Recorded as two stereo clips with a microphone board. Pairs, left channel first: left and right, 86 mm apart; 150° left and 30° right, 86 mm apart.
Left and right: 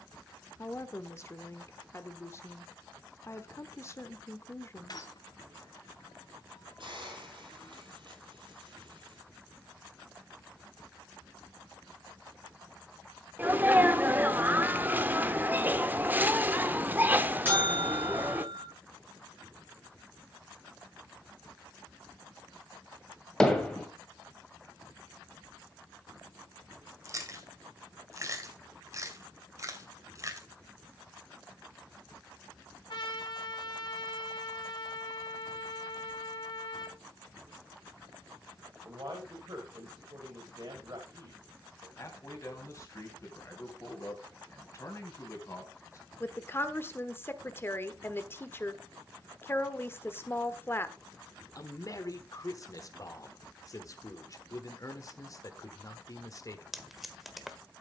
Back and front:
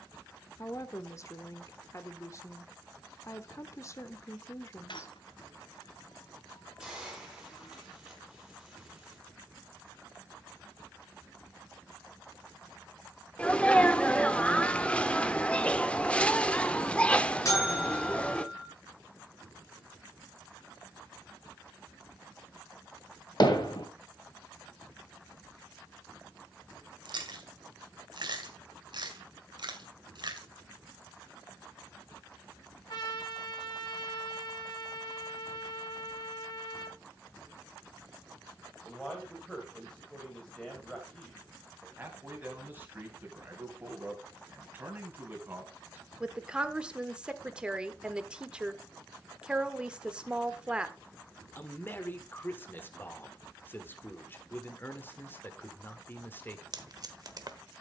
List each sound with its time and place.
0.6 s a woman speaking: 125° left, 0.9 m
4.9 s a squeak: 130° left, 1.5 m
6.8 s a hiss: 115° right, 7 m
13.4 s a sneeze: 145° right, 0.8 m
17.4 s a buzzer: 155° right, 7 m
23.4 s hammering: 170° left, 2.5 m
27.1 s chewing: 45° right, 2 m
32.9 s a trumpet: 115° left, 3.5 m
38.9 s a man speaking: 130° right, 2.5 m
42.0 s a man speaking: 35° left, 3 m
46.2 s a woman speaking: 45° left, 1.1 m
51.5 s a man speaking: 100° left, 1.3 m
56.7 s tape being pulled: 5° right, 1.3 m